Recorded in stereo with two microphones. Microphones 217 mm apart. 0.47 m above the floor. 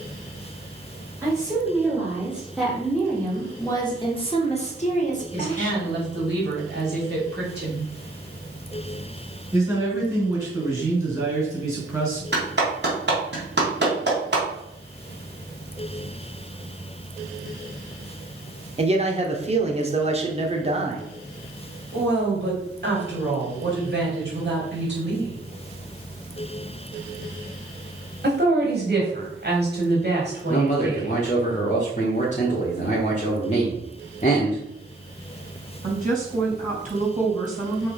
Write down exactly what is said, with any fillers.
I soon realized that Miriam was in some mysterious His fashion. hand left the lever as if it pricked him. Is not everything which the regime desires to be suppressed? And yet I have a feeling as though I should never die. Well, but after all, what advantage will that be to me? Authorities differ as to the best way. No mother can watch over her offspring more tenderly than I watch over me. And I'm just going out to look over some of my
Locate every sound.
1.2 s a woman speaking: 15° right (ahead or behind), 2 m; by 6.3 s 40° left (ahead or behind), 2 m
5.3 s a woman speaking: 55° right (ahead or behind), 3 m
9.5 s a man speaking: 15° right (ahead or behind), 3.5 m
12.3 s a clap: 55° right (ahead or behind), 3 m
18.8 s a man speaking: 30° right (ahead or behind), 1.1 m
21.9 s a woman speaking: 55° right (ahead or behind), 3.5 m
28.2 s a woman speaking: 45° right (ahead or behind), 1.9 m
30.5 s a man speaking: 35° left (ahead or behind), 1.3 m
35.8 s a woman speaking: 40° right (ahead or behind), 3.5 m